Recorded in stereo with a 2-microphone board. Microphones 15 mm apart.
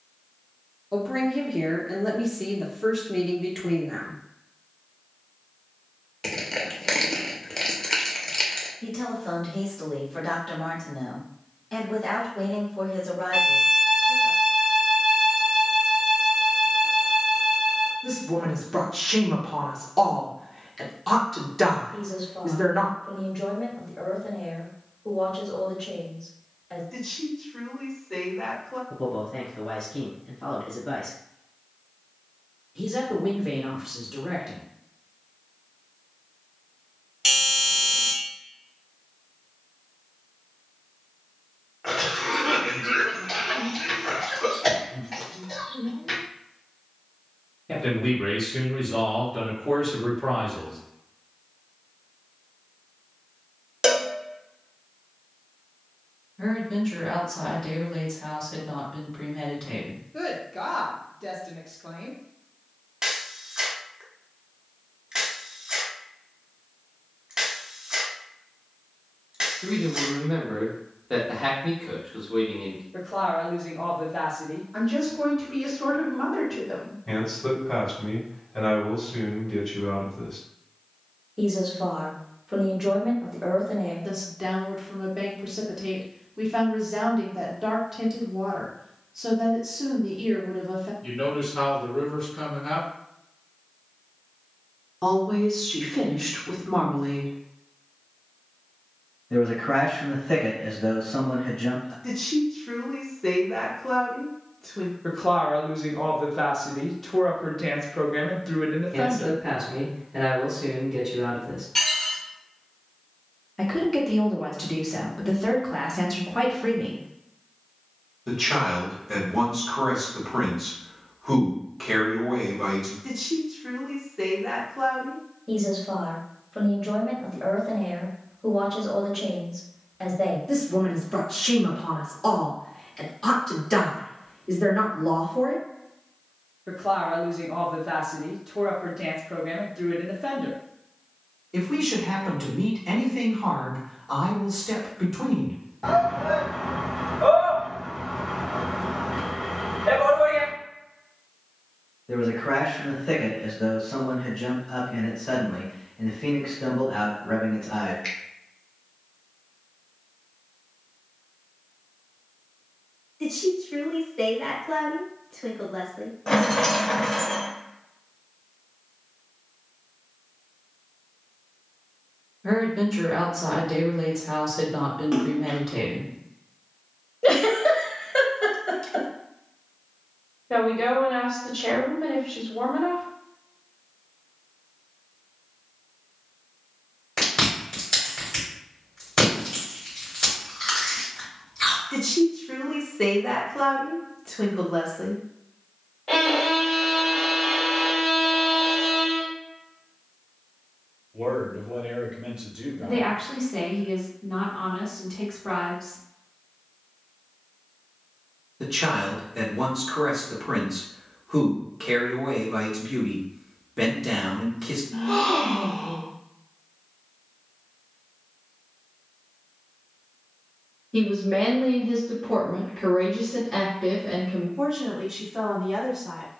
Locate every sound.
0.9 s a woman speaking: 10° right (ahead or behind), 0.7 m
6.2 s crushing: 30° left (ahead or behind), 0.5 m
8.8 s a woman speaking: 30° left (ahead or behind), 1.2 m
13.3 s a violin: 60° right (ahead or behind), 0.6 m
18.0 s a woman speaking: 5° left (ahead or behind), 0.8 m
21.9 s a woman speaking: 50° left (ahead or behind), 1.7 m
26.9 s a woman speaking: 50° left (ahead or behind), 1.7 m
28.9 s a man speaking: 45° left (ahead or behind), 1.2 m
32.8 s a man speaking: 30° right (ahead or behind), 1.1 m
37.2 s a doorbell: 25° right (ahead or behind), 1.7 m
41.8 s a cough: 5° left (ahead or behind), 1.0 m
47.7 s a man speaking: 35° left (ahead or behind), 1.1 m
53.8 s a cowbell: 45° right (ahead or behind), 0.6 m
56.4 s a woman speaking: 40° left (ahead or behind), 1.7 m
60.1 s a woman speaking: 20° left (ahead or behind), 0.8 m
63.0 s a camera shutter: 50° right (ahead or behind), 0.8 m
69.6 s a man speaking: 15° right (ahead or behind), 0.8 m
72.9 s a woman speaking: 30° left (ahead or behind), 1.3 m
74.7 s a woman speaking: 5° right (ahead or behind), 1.3 m
77.1 s a man speaking: 40° left (ahead or behind), 1.9 m
81.4 s a woman speaking: 30° right (ahead or behind), 1.1 m
84.0 s a woman speaking: 25° right (ahead or behind), 0.8 m
91.0 s a man speaking: 40° left (ahead or behind), 1.8 m
95.0 s a woman speaking: 15° left (ahead or behind), 0.8 m
99.3 s a man speaking: 60° left (ahead or behind), 1.8 m
102.0 s a woman speaking: 20° left (ahead or behind), 0.7 m
105.0 s a woman speaking: 15° left (ahead or behind), 0.7 m
108.9 s a man speaking: 25° right (ahead or behind), 1.3 m
111.8 s dishes clattering: 35° left (ahead or behind), 1.4 m
113.6 s a woman speaking: 15° left (ahead or behind), 0.8 m
118.3 s a man speaking: centre (ahead or behind), 1.3 m
123.0 s a woman speaking: 25° right (ahead or behind), 0.9 m
125.5 s a woman speaking: 10° left (ahead or behind), 1.1 m
130.5 s a woman speaking: 30° left (ahead or behind), 1.5 m
136.7 s a woman speaking: 10° right (ahead or behind), 0.7 m
141.5 s a woman speaking: 10° right (ahead or behind), 1.4 m
145.8 s a shout: 20° left (ahead or behind), 1.3 m
152.1 s a man speaking: 60° left (ahead or behind), 1.7 m
158.0 s a finger snap: 45° left (ahead or behind), 0.8 m
163.2 s a woman speaking: 20° left (ahead or behind), 1.1 m
166.3 s a rattle: 40° left (ahead or behind), 0.6 m
172.4 s a woman speaking: 10° right (ahead or behind), 1.1 m
175.1 s a splash: 45° right (ahead or behind), 0.6 m
177.2 s a giggle: 75° left (ahead or behind), 0.5 m
180.5 s a woman speaking: 45° left (ahead or behind), 1.6 m
187.2 s chewing: 50° left (ahead or behind), 1.6 m
191.9 s a woman speaking: 25° left (ahead or behind), 0.7 m
196.1 s a violin: 45° left (ahead or behind), 1.8 m
201.1 s a man speaking: 55° right (ahead or behind), 1.2 m
202.8 s a woman speaking: 25° left (ahead or behind), 0.9 m
208.6 s a man speaking: centre (ahead or behind), 0.9 m
214.9 s a gasp: 65° left (ahead or behind), 0.9 m
220.9 s a woman speaking: 30° left (ahead or behind), 1.4 m
224.6 s a woman speaking: 20° right (ahead or behind), 1.0 m